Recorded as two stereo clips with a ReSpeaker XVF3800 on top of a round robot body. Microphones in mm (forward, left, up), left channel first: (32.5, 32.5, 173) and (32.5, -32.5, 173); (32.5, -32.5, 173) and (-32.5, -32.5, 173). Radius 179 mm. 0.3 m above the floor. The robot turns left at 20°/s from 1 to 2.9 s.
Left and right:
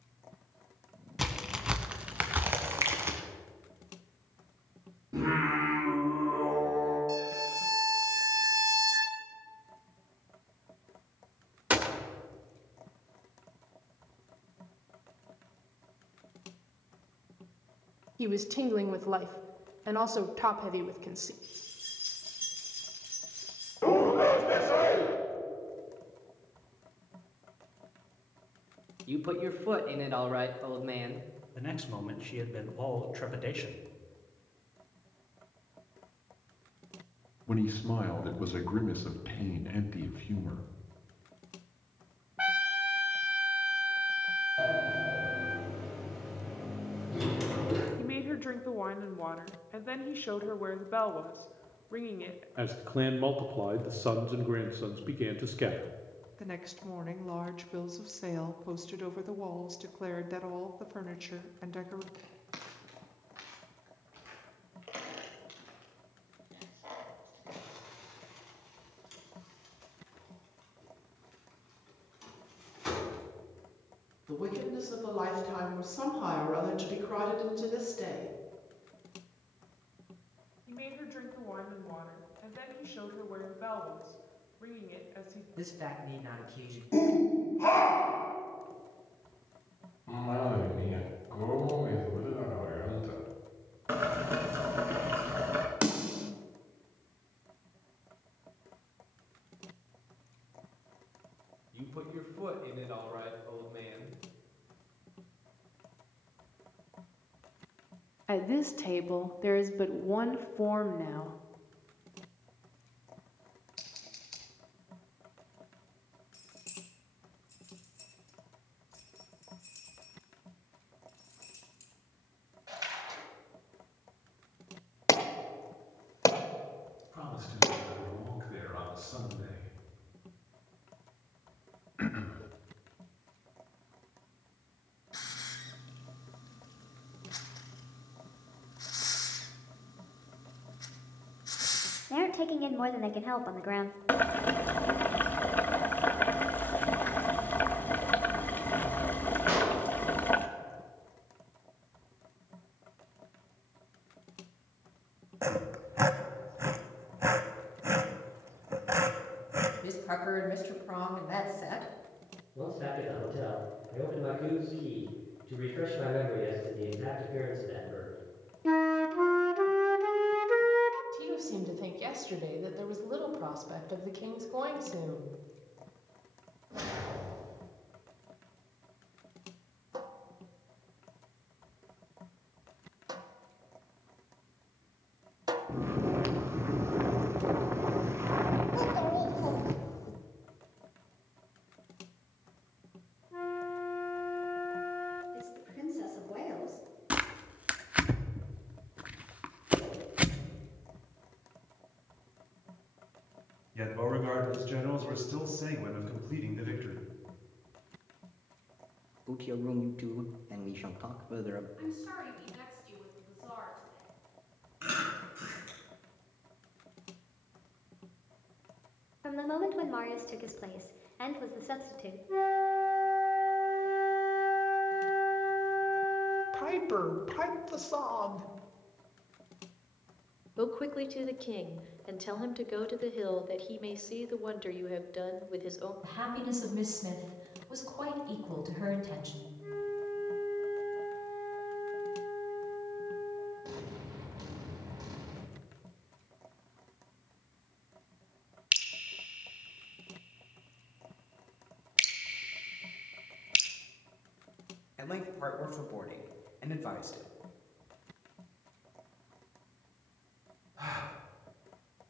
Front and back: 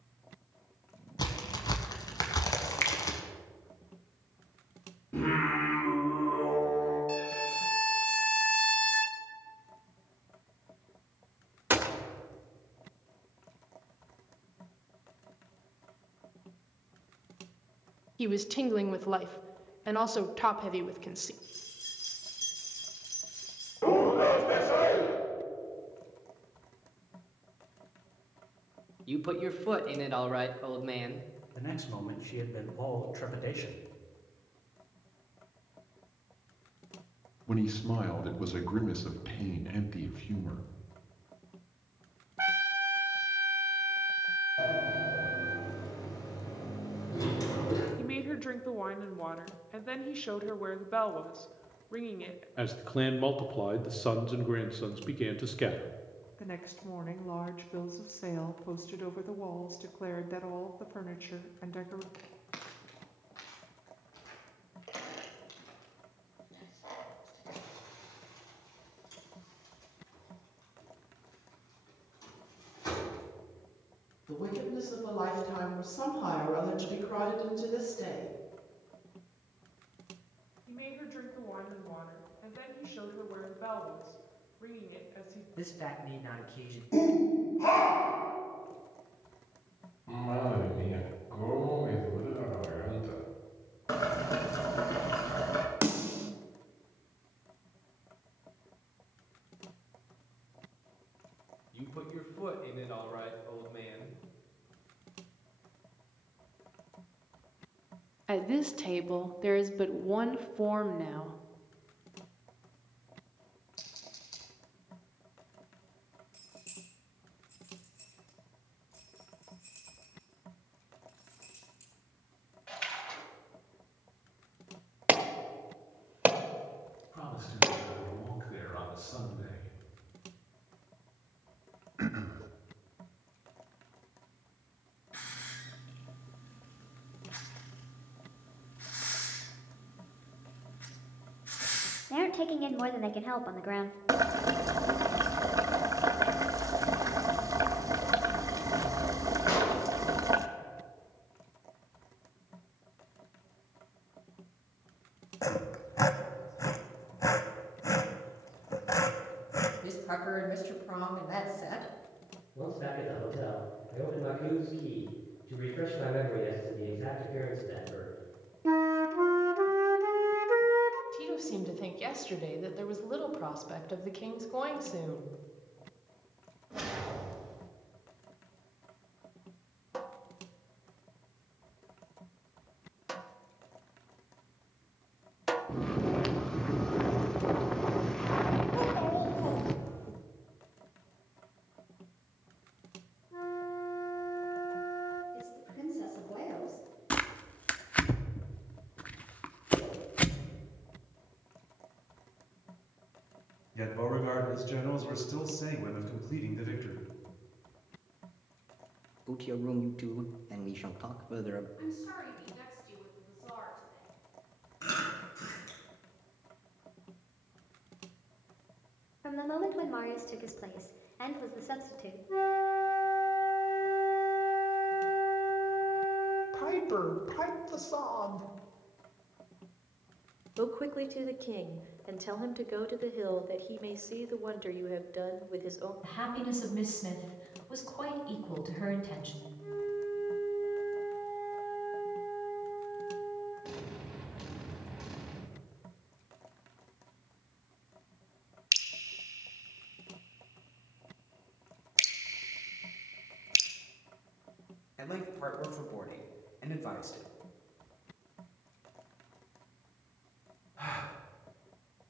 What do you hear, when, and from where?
1.2 s a crack: straight ahead, 1.2 m; by 3.2 s 35° right, 1.2 m
2.8 s a finger snap: 60° right, 1.7 m
5.1 s singing: 60° right, 4 m
7.1 s a violin: 70° right, 1.0 m
11.7 s a gunshot: 140° right, 1.8 m
18.2 s a woman speaking: 90° right, 1.1 m
21.4 s keys jangling: 30° right, 6.5 m
23.8 s a shout: 45° left, 1.6 m
29.1 s a man speaking: 100° right, 1.6 m
31.6 s a man speaking: 15° left, 2.5 m
37.5 s a man speaking: 60° left, 1.5 m
42.4 s a trumpet: 145° right, 2.0 m
44.6 s a sliding door: straight ahead, 3 m
48.0 s a woman speaking: 60° left, 1.2 m
52.6 s a man speaking: 75° right, 1.1 m
56.4 s a woman speaking: 10° right, 1.0 m
62.1 s footsteps: 80° right, 1.3 m; by 65.9 s 25° right, 6 m
64.9 s a squeak: 30° right, 2 m
67.5 s crumpling: 5° right, 5.5 m
74.3 s a woman speaking: 5° right, 5 m
80.7 s a woman speaking: 40° left, 3 m
85.6 s a man speaking: 55° right, 3.5 m
86.9 s a shout: 40° left, 2.5 m
90.1 s a cough: 35° left, 5 m
93.9 s boiling: 35° right, 2 m
95.8 s a snare drum: 145° right, 1.8 m
101.7 s a man speaking: 50° right, 2 m
108.3 s a woman speaking: 110° left, 1.1 m
113.8 s scissors: 5° left, 4 m
116.3 s keys jangling: 45° left, 4 m
122.7 s a splash: 75° right, 3.5 m
125.1 s an alarm: 115° left, 1.2 m
127.1 s a man speaking: 40° right, 6 m
132.0 s throat clearing: 155° left, 0.7 m
135.1 s a hiss: 65° left, 1.3 m
142.1 s a woman speaking: 50° left, 1.3 m
144.1 s boiling: 150° left, 0.7 m
149.5 s an explosion: 30° right, 7.5 m
155.4 s sawing: 40° right, 0.6 m
159.8 s a woman speaking: 35° left, 3.5 m
162.6 s a man speaking: 10° right, 8 m
168.7 s a flute: 165° right, 1.1 m
171.1 s a woman speaking: 80° right, 2.5 m
176.7 s a whoosh: 100° right, 3 m
179.9 s a cupboard door: 90° right, 0.7 m
185.7 s snoring: 80° right, 1.1 m
188.8 s a child speaking: 55° left, 2.0 m
193.3 s a flute: 20° left, 0.9 m
195.3 s a woman speaking: straight ahead, 7.5 m
197.1 s tearing paper: 45° right, 0.9 m
203.8 s a man speaking: 35° right, 3 m
209.3 s a man speaking: 105° right, 1.3 m
211.8 s a woman speaking: 15° right, 5.5 m
214.8 s chewing: 35° right, 5 m
219.2 s a woman speaking: 35° left, 1.9 m
222.3 s a flute: 20° right, 7 m
226.5 s a woman speaking: 5° right, 1.8 m
230.6 s a woman speaking: 160° left, 1.2 m
236.0 s a woman speaking: 65° right, 4.5 m
239.6 s a flute: 25° right, 7 m
243.6 s an explosion: 100° right, 3 m
248.7 s dripping: 155° right, 1.2 m
255.0 s a man speaking: 40° left, 2 m
260.8 s a gasp: 60° right, 2.5 m